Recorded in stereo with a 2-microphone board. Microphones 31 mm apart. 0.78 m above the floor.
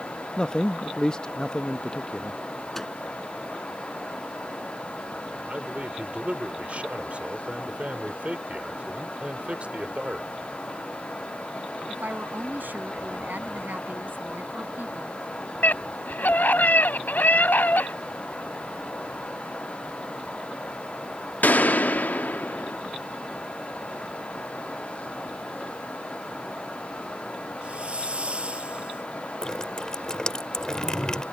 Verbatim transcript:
Nothing, at least nothing in particular. I believe he deliberately shot himself and the family faked the accident and fixed the authority. If I were only sure it would add to the happiness of my poor people.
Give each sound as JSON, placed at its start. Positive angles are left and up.
{"t": 0.4, "sound": "a man speaking", "side_deg": 30}
{"t": 2.8, "sound": "a microwave", "side_deg": 10}
{"t": 5.5, "sound": "a man speaking", "side_deg": -50}
{"t": 11.9, "sound": "a woman speaking", "side_deg": -80}
{"t": 15.6, "sound": "a scream", "side_deg": 70}
{"t": 21.4, "sound": "a gunshot", "side_deg": 65}
{"t": 27.6, "sound": "a hiss", "side_deg": -40}
{"t": 29.4, "sound": "dripping", "side_deg": 20}